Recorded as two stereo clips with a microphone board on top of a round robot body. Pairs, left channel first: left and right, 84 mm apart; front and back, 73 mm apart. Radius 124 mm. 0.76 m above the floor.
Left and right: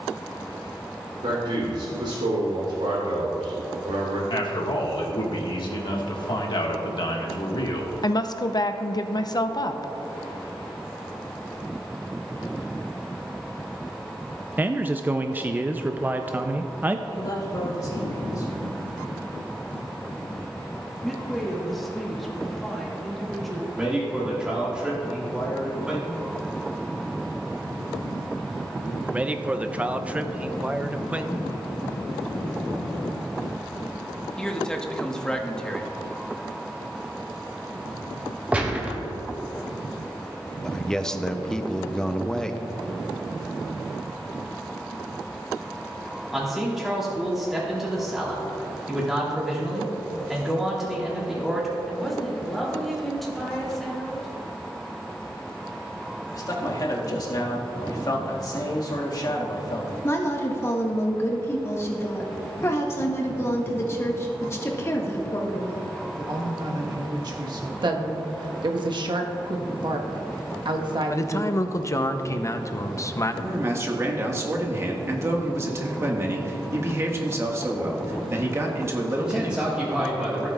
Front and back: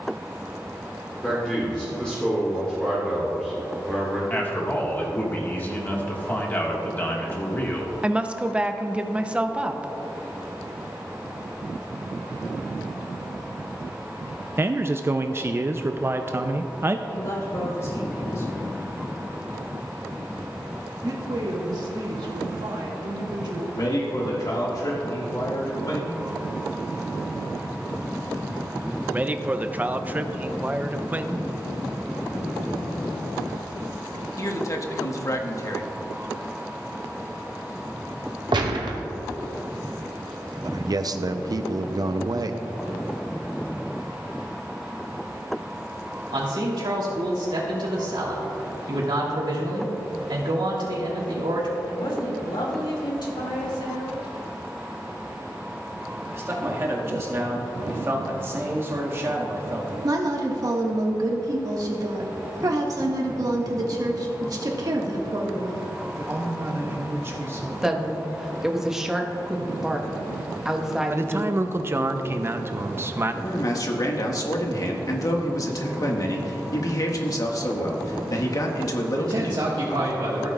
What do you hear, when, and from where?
1.2 s a man speaking: 80° right, 2.5 m
4.3 s a man speaking: 65° left, 1.7 m
8.0 s a woman speaking: 110° left, 0.8 m
14.6 s a man speaking: 145° right, 0.6 m
17.1 s a woman speaking: 45° left, 3.5 m
21.0 s a woman speaking: straight behind, 2 m
23.8 s a man speaking: 10° right, 1.8 m
29.1 s a man speaking: 145° right, 0.7 m
34.4 s a man speaking: 10° left, 1.2 m
38.5 s a gunshot: 165° right, 0.8 m
40.6 s a man speaking: 175° left, 0.7 m
46.3 s a man speaking: 175° right, 3 m
51.9 s a woman speaking: straight ahead, 2.5 m
56.3 s a man speaking: 130° left, 1.7 m
60.0 s a woman speaking: 150° left, 1.7 m
66.2 s a man speaking: 125° right, 1.8 m
67.8 s a woman speaking: 100° right, 1.4 m
71.1 s a man speaking: 135° left, 0.7 m
73.4 s a man speaking: 35° right, 1.6 m
79.2 s a man speaking: 165° right, 1.8 m